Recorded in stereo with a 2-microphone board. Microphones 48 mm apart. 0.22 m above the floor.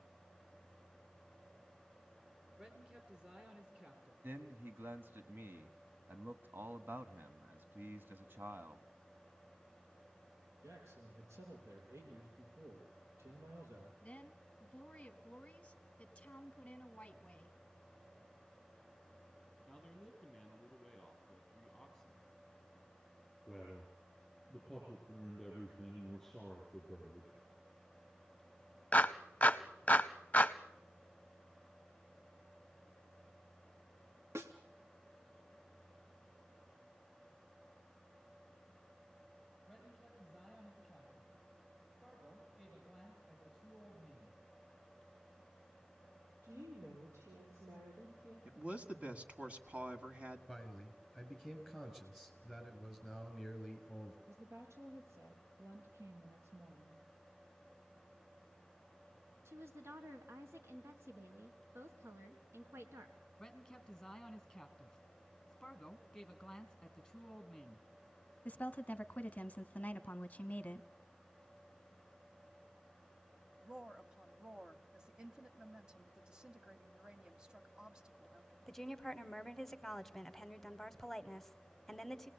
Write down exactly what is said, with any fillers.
Breton kept his eye on his captive. Then he glanced at me, and looked all about him as pleased as a child. Jackson had settled there eight years before, ten miles out. Then, glory of glories, the town put in a white way. Now there lived a man a little way off with three oxen. Well, the public learned everything and was sorry for Bird. Breton kept his eye on his captive. Sparkle gave a glance at the two old maids. Do you know Chance Meredith? It was the best horse Paul ever had. Finally, I became conscious that it was now nearly over. As the bachelor had said, Blunt came the next morning. She was the daughter of Isaac and Betsy Bailey, both colored and quite dark. Breton kept his eye on his captive. Spargo gave a glance at the two old men. His belt had never quitted him since the night upon which he made it. Roar upon roar, as the infinite momentum of the disintegrating uranium struck obstacle after... The junior partner murmured his acknowledgement of Henry Dunbar's politeness, and then the two...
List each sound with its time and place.
2.6 s a man speaking: 20° right (ahead or behind), 3.5 m
4.2 s a man speaking: 45° right (ahead or behind), 1.2 m
10.6 s a man speaking: 70° right (ahead or behind), 6.5 m
14.0 s a woman speaking: 15° left (ahead or behind), 1.6 m
19.7 s a man speaking: 5° right (ahead or behind), 5 m
23.5 s a man speaking: centre (ahead or behind), 6.5 m
28.9 s a clap: 30° left (ahead or behind), 0.9 m
34.4 s a snare drum: 70° right (ahead or behind), 2.5 m
39.7 s a man speaking: 15° right (ahead or behind), 7 m
46.4 s a woman speaking: 80° right, 8.5 m
48.5 s a man speaking: 25° right (ahead or behind), 1.6 m
50.5 s a man speaking: 10° right (ahead or behind), 5 m
54.3 s a woman speaking: 75° right (ahead or behind), 6.5 m
59.5 s a woman speaking: 65° right (ahead or behind), 2 m
63.4 s a man speaking: 5° left (ahead or behind), 2.5 m
68.5 s a woman speaking: 30° left (ahead or behind), 1.1 m
73.6 s a woman speaking: 15° right (ahead or behind), 1.1 m
78.7 s a woman speaking: 5° left (ahead or behind), 1.1 m